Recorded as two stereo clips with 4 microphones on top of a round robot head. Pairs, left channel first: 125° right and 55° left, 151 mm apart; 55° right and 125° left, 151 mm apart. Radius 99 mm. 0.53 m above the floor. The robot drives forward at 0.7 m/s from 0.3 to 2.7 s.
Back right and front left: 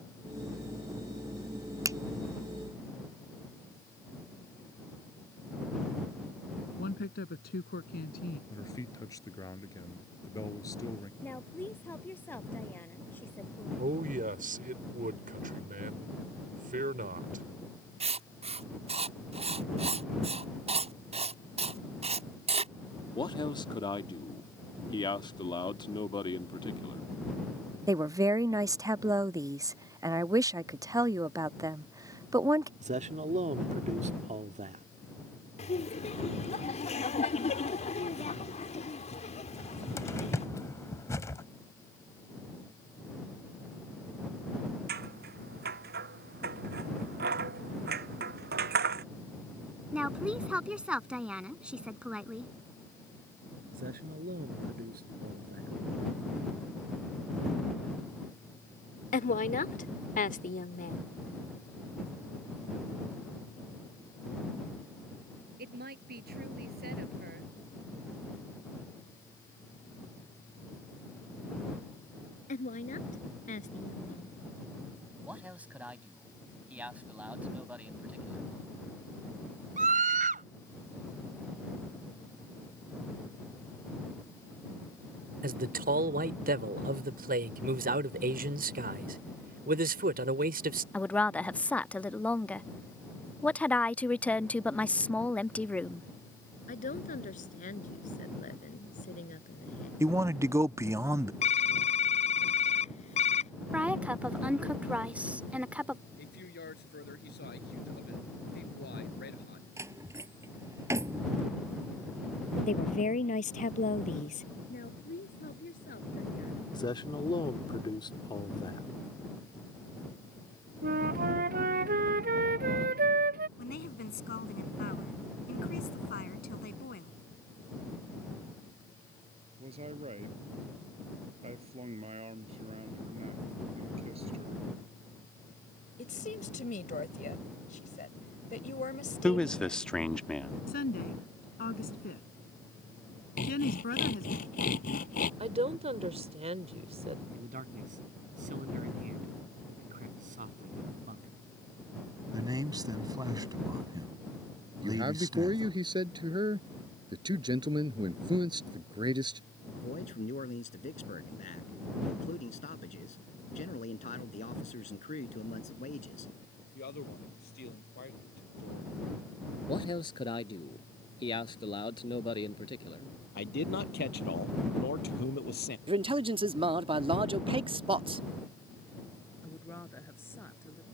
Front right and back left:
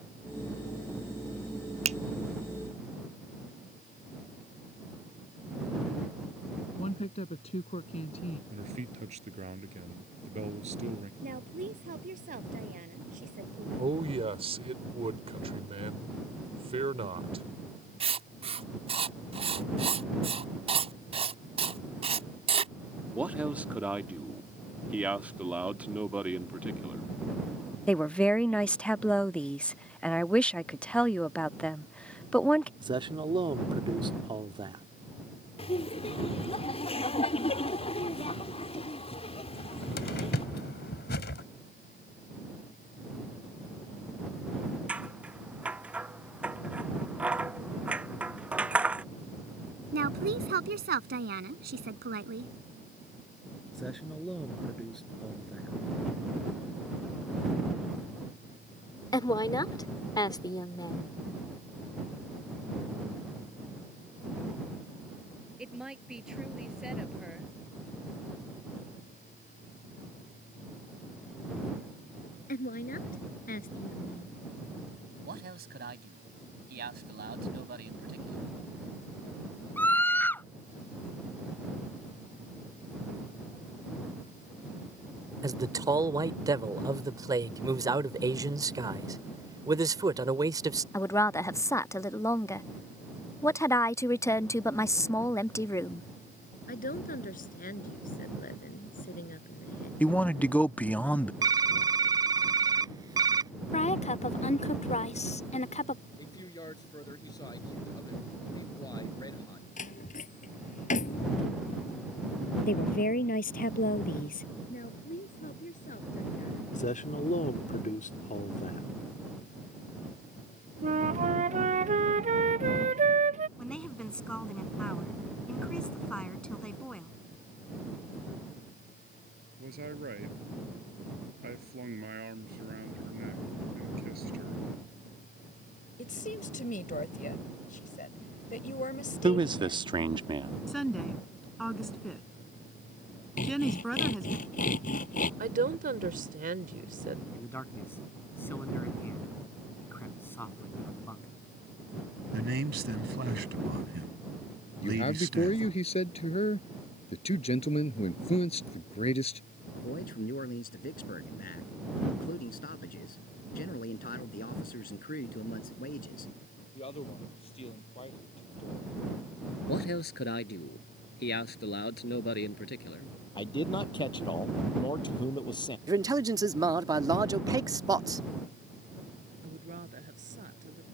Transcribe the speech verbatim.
One picked up a two-quart canteen. When her feet touched the ground again, the bell was still ringing. Now please help yourself, Diana, she said coolly. Oh yes, it would, countryman. Fear not. What else could I do? He asked aloud to nobody in particular. They were very nice tableaux, these, and I wish I could tell you about them, but one possession alone produced all that. Now please help yourself, Diana, she said politely. Possession alone produced all that. And why not? Asked the young man. It might be truly said of her. And why not? Asked the young man. What else could I do? He asked aloud to nobody in particular. As the tall white devil of the plague moves out of Asian skies, with his foot on a waste of... I would rather have sat a little longer. What had I to return to but my small empty room? I don't understand you, said Levin, sitting up in the hay. He wanted to go beyond the... Fry a cup of uncooked rice and a cup of... A few yards further, he saw a huge oven, a wide, red hot. They were very nice tableaux, these. Possession alone produced all that. When they have been scalding an hour, increase the fire till they boil. Was I right? I flung my arms around her neck and kissed her. It seems to me, Dorothea, she said, that you are mistaken. Who is this strange man? Sunday, August fifth. Jenny's brother has been... I don't understand you, said... In the darkness, cylinder in hand, crept softly above him. The names then flashed upon him. You Lady have before Stanford. You, he said to her, the two gentlemen who influenced the greatest... Voyage from New Orleans to Vicksburg and back, including stoppages, generally entitled the officers and crew to a month's wages. The other one, stealing quietly to the door. What else could I do? He asked aloud to nobody in particular. I did not catch it all, nor to whom it was sent. Your intelligence is marred by large opaque spots. I would rather have sat a little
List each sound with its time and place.
1.9 s a finger snap: 115° left; by 2.0 s 120° left
6.8 s a woman speaking: 105° right
8.5 s a man speaking: 170° left
11.2 s a woman speaking: 160° left
13.8 s a man speaking: 75° left
18.0 s writing: 85° left
23.2 s a man speaking: 160° right
27.9 s a woman speaking: 20° left
32.8 s a man speaking: 75° left
35.6 s laughter: 95° right
39.5 s a cupboard door: 50° right
44.9 s scissors: 40° left
49.9 s a woman speaking: 140° left
53.7 s a man speaking: 30° left
59.1 s a woman speaking: 115° right
65.6 s a woman speaking: 40° left
72.5 s a woman speaking: 85° right
75.3 s a man speaking: 135° left
79.8 s a scream: 20° left
85.4 s a man speaking: 60° left
90.9 s a woman speaking: 65° right
96.7 s a woman speaking: 85° right
100.0 s a man speaking: 10° left
101.4 s typing on a keyboard: 170° right
103.7 s a woman speaking: 25° right
106.2 s a man speaking: 120° right
109.8 s a door slam: 15° right
112.7 s a woman speaking: 85° right
114.7 s a woman speaking: 95° right
116.7 s a man speaking: 70° right
120.8 s a flute: 80° left
123.6 s a woman speaking: 140° right
129.6 s a man speaking: 105° left
136.0 s a woman speaking: 90° right
139.2 s a man speaking: 155° left
140.7 s a woman speaking: 145° right
143.4 s sawing: 90° right
145.4 s a woman speaking: 100° left
147.3 s a man speaking: 20° left
152.3 s a man speaking: 120° left
154.8 s a man speaking: 5° right
159.7 s a man speaking: 85° right
166.7 s a man speaking: 110° right
169.7 s a man speaking: 65° right
173.3 s a man speaking: 115° right
175.9 s a man speaking: 75° left
179.4 s a woman speaking: 160° left